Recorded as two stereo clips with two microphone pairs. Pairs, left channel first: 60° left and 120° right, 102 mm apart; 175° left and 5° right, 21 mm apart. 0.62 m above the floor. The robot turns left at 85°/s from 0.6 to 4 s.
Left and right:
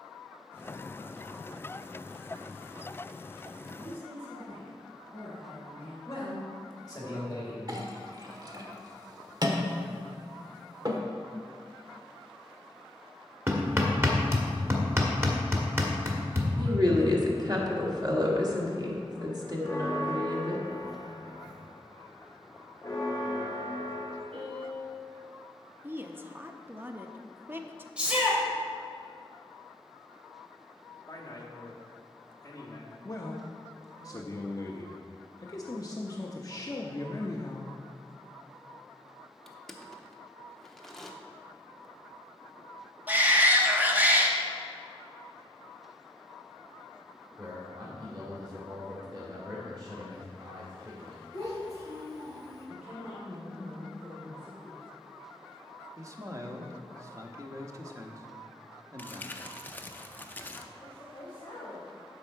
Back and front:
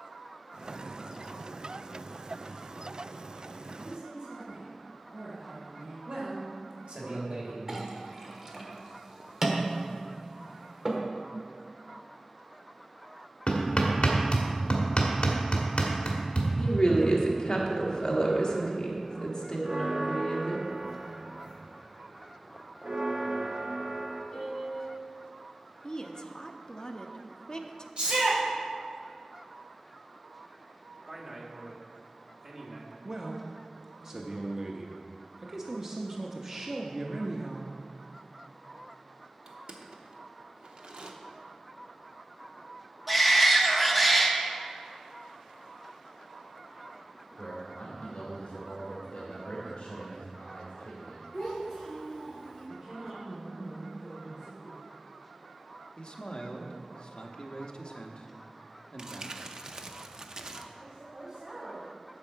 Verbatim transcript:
Sebelum kayak gini. He really is a capital fellow, isn't he? Said Stickler agreeably. He is hot-blooded, quick to... Shit! By night or any night. Well, said the old lady. I guess there was some sort of show here anyhow. He smiled, slightly raised his hand, and bowed.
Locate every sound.
3.7 s a woman speaking: 10° left, 3.5 m; by 6.0 s 15° right, 3.5 m
6.0 s a man speaking: 15° left, 3 m
7.7 s a clink: 70° right, 1.1 m
13.5 s hammering: 175° right, 1.4 m
16.6 s a woman speaking: 145° right, 1.6 m
19.6 s a bell: 10° left, 1.4 m
24.3 s a piano: 120° right, 3 m
25.8 s a woman speaking: 165° right, 0.7 m
28.0 s a shout: 40° right, 3 m
31.1 s a man speaking: 45° left, 1.3 m
33.0 s a man speaking: 40° left, 0.7 m
39.5 s crushing: 30° right, 0.8 m
43.1 s a shout: 85° right, 1.0 m
47.4 s a man speaking: 160° right, 2 m
51.3 s a child speaking: 70° right, 2 m
52.7 s a woman speaking: 40° right, 1.9 m
56.0 s a man speaking: 160° right, 0.9 m
59.0 s crumpling: 5° right, 0.5 m
60.7 s a woman speaking: 45° left, 2 m